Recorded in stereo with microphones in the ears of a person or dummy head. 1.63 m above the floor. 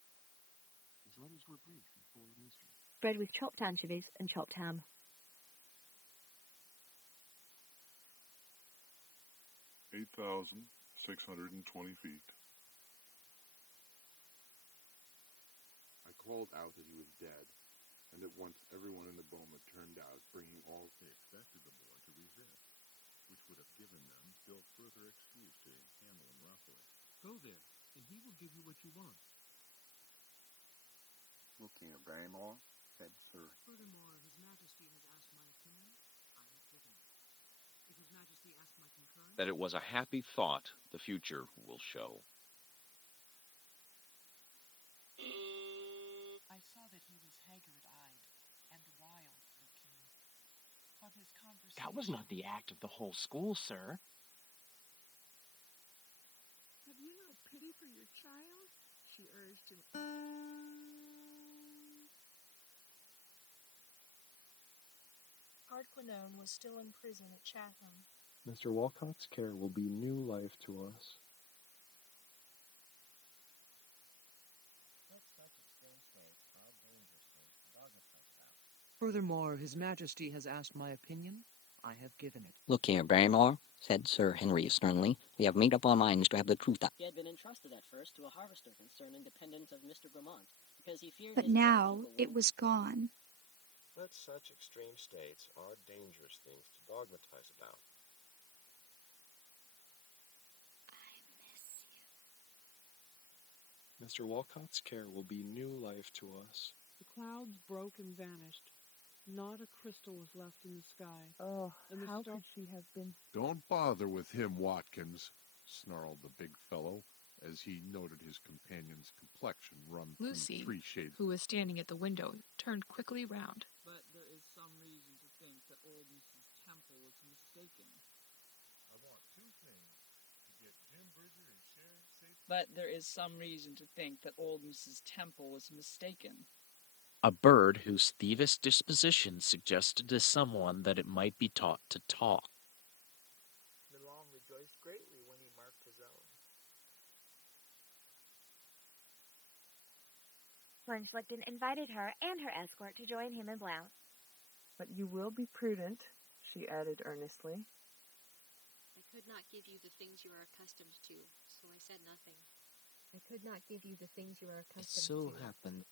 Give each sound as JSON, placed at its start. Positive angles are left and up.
{"t": 1.1, "sound": "a man speaking", "side_deg": 10}
{"t": 3.0, "sound": "a woman speaking", "side_deg": -10}
{"t": 9.9, "sound": "a man speaking", "side_deg": -15}
{"t": 16.1, "sound": "a man speaking", "side_deg": -55}
{"t": 21.0, "sound": "a man speaking", "side_deg": 45}
{"t": 27.2, "sound": "a man speaking", "side_deg": 30}
{"t": 31.6, "sound": "a man speaking", "side_deg": -20}
{"t": 33.7, "sound": "a woman speaking", "side_deg": 60}
{"t": 39.4, "sound": "a man speaking", "side_deg": 0}
{"t": 45.2, "sound": "a violin", "side_deg": -70}
{"t": 46.5, "sound": "a woman speaking", "side_deg": 0}
{"t": 51.8, "sound": "a woman speaking", "side_deg": -5}
{"t": 56.9, "sound": "a woman speaking", "side_deg": 20}
{"t": 59.9, "sound": "a guitar", "side_deg": 40}
{"t": 65.7, "sound": "a woman speaking", "side_deg": 80}
{"t": 68.5, "sound": "a man speaking", "side_deg": 30}
{"t": 75.1, "sound": "a man speaking", "side_deg": -60}
{"t": 79.0, "sound": "a woman speaking", "side_deg": -50}
{"t": 82.7, "sound": "a man speaking", "side_deg": 35}
{"t": 87.0, "sound": "a man speaking", "side_deg": 30}
{"t": 91.4, "sound": "a woman speaking", "side_deg": -50}
{"t": 94.0, "sound": "a man speaking", "side_deg": 40}
{"t": 100.9, "sound": "whispering", "side_deg": -55}
{"t": 104.0, "sound": "a man speaking", "side_deg": 40}
{"t": 107.0, "sound": "a woman speaking", "side_deg": 10}
{"t": 111.4, "sound": "a woman speaking", "side_deg": 15}
{"t": 113.3, "sound": "a man speaking", "side_deg": 55}
{"t": 120.2, "sound": "a woman speaking", "side_deg": 75}
{"t": 123.8, "sound": "a woman speaking", "side_deg": -25}
{"t": 128.9, "sound": "a man speaking", "side_deg": -65}
{"t": 132.5, "sound": "a woman speaking", "side_deg": 40}
{"t": 137.2, "sound": "a man speaking", "side_deg": 55}
{"t": 143.9, "sound": "a man speaking", "side_deg": -15}
{"t": 150.9, "sound": "a woman speaking", "side_deg": -10}
{"t": 154.8, "sound": "a woman speaking", "side_deg": -10}
{"t": 159.0, "sound": "a woman speaking", "side_deg": -75}
{"t": 163.1, "sound": "a woman speaking", "side_deg": -50}
{"t": 164.8, "sound": "a man speaking", "side_deg": 55}